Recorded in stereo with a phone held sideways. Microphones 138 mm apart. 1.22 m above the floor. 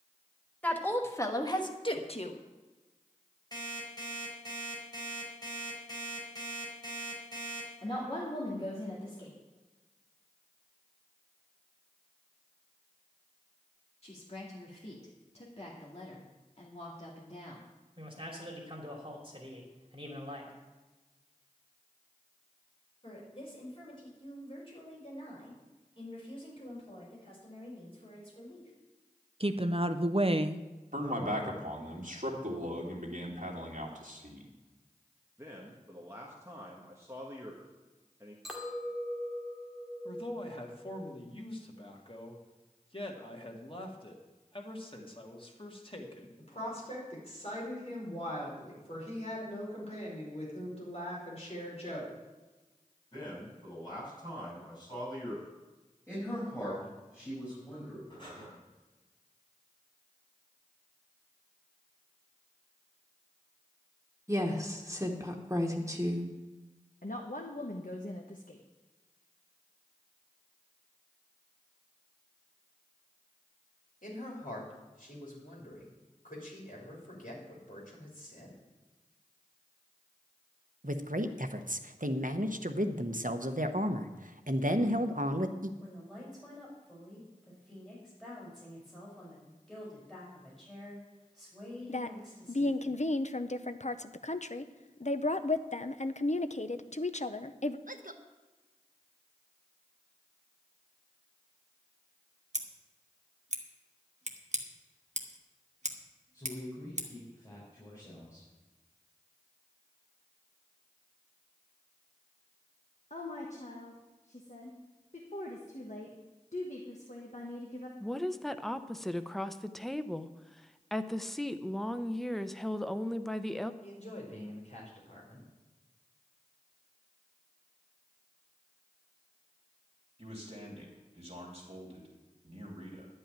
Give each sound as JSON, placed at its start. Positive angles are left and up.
{"t": 0.6, "sound": "a woman speaking", "side_deg": 10, "distance_m": 1.5}
{"t": 3.5, "sound": "an alarm clock", "side_deg": 30, "distance_m": 4.0}
{"t": 7.8, "sound": "a woman speaking", "side_deg": 40, "distance_m": 2.5}
{"t": 14.0, "sound": "a woman speaking", "side_deg": 50, "distance_m": 2.0}
{"t": 18.0, "sound": "a man speaking", "side_deg": -40, "distance_m": 3.0}
{"t": 23.0, "sound": "a woman speaking", "side_deg": 40, "distance_m": 5.5}
{"t": 29.4, "sound": "a woman speaking", "side_deg": -45, "distance_m": 0.5}
{"t": 30.9, "sound": "a man speaking", "side_deg": -70, "distance_m": 2.5}
{"t": 35.4, "sound": "a man speaking", "side_deg": -20, "distance_m": 1.4}
{"t": 38.5, "sound": "a clink", "side_deg": 0, "distance_m": 1.9}
{"t": 40.0, "sound": "a man speaking", "side_deg": 40, "distance_m": 1.8}
{"t": 46.4, "sound": "a woman speaking", "side_deg": 50, "distance_m": 5.0}
{"t": 53.1, "sound": "a man speaking", "side_deg": 30, "distance_m": 6.5}
{"t": 56.1, "sound": "a man speaking", "side_deg": 15, "distance_m": 6.0}
{"t": 58.1, "sound": "breathing", "side_deg": 35, "distance_m": 5.0}
{"t": 64.3, "sound": "a woman speaking", "side_deg": -20, "distance_m": 1.1}
{"t": 67.0, "sound": "a woman speaking", "side_deg": 80, "distance_m": 1.0}
{"t": 74.0, "sound": "a man speaking", "side_deg": 70, "distance_m": 3.0}
{"t": 80.8, "sound": "a man speaking", "side_deg": -75, "distance_m": 0.9}
{"t": 85.8, "sound": "a woman speaking", "side_deg": 10, "distance_m": 6.0}
{"t": 91.9, "sound": "a woman speaking", "side_deg": 55, "distance_m": 0.6}
{"t": 97.9, "sound": "a woman speaking", "side_deg": -75, "distance_m": 1.1}
{"t": 102.5, "sound": "scissors", "side_deg": -55, "distance_m": 1.2}
{"t": 106.3, "sound": "a man speaking", "side_deg": 25, "distance_m": 5.5}
{"t": 113.1, "sound": "a woman speaking", "side_deg": 55, "distance_m": 1.3}
{"t": 118.0, "sound": "a woman speaking", "side_deg": 0, "distance_m": 0.6}
{"t": 123.8, "sound": "a man speaking", "side_deg": 55, "distance_m": 5.0}
{"t": 130.2, "sound": "a man speaking", "side_deg": -45, "distance_m": 3.0}